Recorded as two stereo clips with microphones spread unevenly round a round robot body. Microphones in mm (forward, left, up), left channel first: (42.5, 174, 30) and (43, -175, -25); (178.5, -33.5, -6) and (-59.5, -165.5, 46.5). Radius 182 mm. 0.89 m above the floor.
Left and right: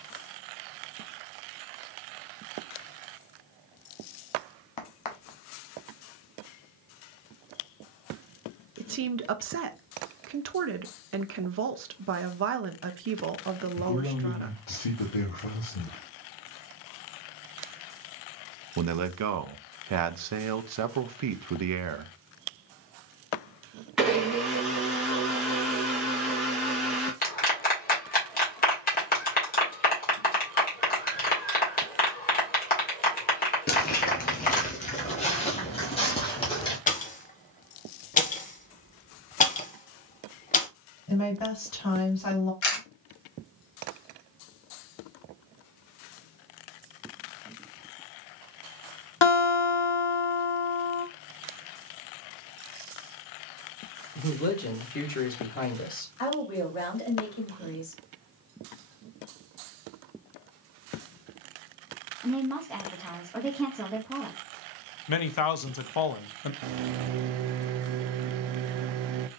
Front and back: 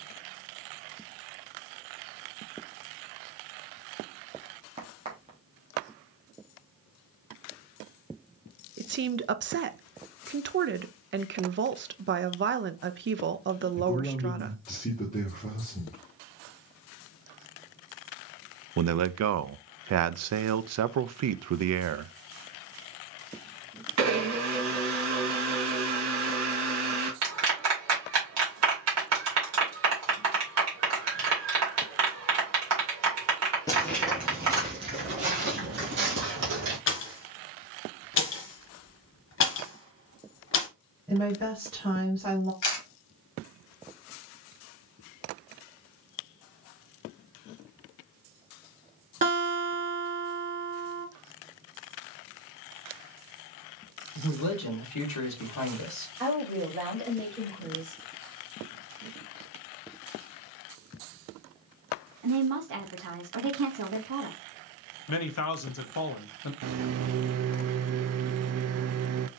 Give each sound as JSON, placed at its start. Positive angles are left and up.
{"t": 4.8, "sound": "a crack", "azimuth_deg": 135, "distance_m": 0.9}
{"t": 8.8, "sound": "a woman speaking", "azimuth_deg": -105, "distance_m": 0.6}
{"t": 13.8, "sound": "a man speaking", "azimuth_deg": 100, "distance_m": 1.4}
{"t": 18.8, "sound": "a man speaking", "azimuth_deg": -115, "distance_m": 0.5}
{"t": 24.0, "sound": "a blender", "azimuth_deg": 180, "distance_m": 1.7}
{"t": 27.2, "sound": "a clap", "azimuth_deg": 160, "distance_m": 2.0}
{"t": 33.7, "sound": "footsteps", "azimuth_deg": 115, "distance_m": 1.0}
{"t": 36.9, "sound": "a pop", "azimuth_deg": 60, "distance_m": 0.8}
{"t": 41.1, "sound": "a woman speaking", "azimuth_deg": 130, "distance_m": 3.0}
{"t": 42.6, "sound": "a camera shutter", "azimuth_deg": 50, "distance_m": 1.9}
{"t": 49.2, "sound": "a guitar", "azimuth_deg": 140, "distance_m": 1.7}
{"t": 54.1, "sound": "a man speaking", "azimuth_deg": 35, "distance_m": 1.5}
{"t": 56.2, "sound": "a woman speaking", "azimuth_deg": 120, "distance_m": 3.0}
{"t": 62.2, "sound": "a woman speaking", "azimuth_deg": 180, "distance_m": 1.6}
{"t": 65.1, "sound": "a man speaking", "azimuth_deg": 55, "distance_m": 0.7}
{"t": 66.6, "sound": "a microwave", "azimuth_deg": -110, "distance_m": 0.6}